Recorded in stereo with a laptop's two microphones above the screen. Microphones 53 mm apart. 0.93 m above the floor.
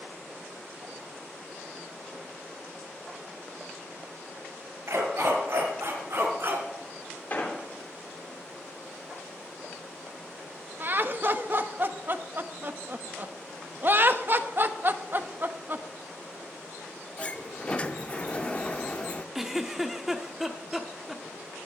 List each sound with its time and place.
4.9 s a dog barking: 65° right (ahead or behind), 4.5 m; by 6.6 s 50° right (ahead or behind), 2.5 m
7.3 s an explosion: 40° left (ahead or behind), 3 m
10.8 s laughter: 40° right (ahead or behind), 1.0 m
17.2 s a sliding door: 25° left (ahead or behind), 0.5 m
19.4 s a giggle: 10° right (ahead or behind), 0.9 m